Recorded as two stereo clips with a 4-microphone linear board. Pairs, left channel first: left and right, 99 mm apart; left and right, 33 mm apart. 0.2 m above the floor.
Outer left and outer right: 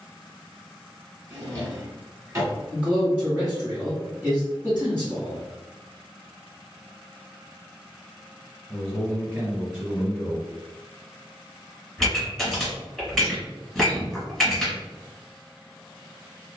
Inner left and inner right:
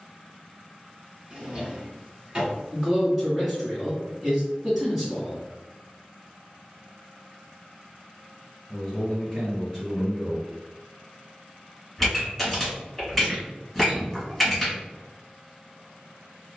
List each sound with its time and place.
1.3 s a drawer: 35° right (ahead or behind), 1.3 m
2.7 s a man speaking: 20° right (ahead or behind), 1.8 m
8.7 s a man speaking: 5° left (ahead or behind), 1.1 m
12.0 s a pop: centre (ahead or behind), 1.5 m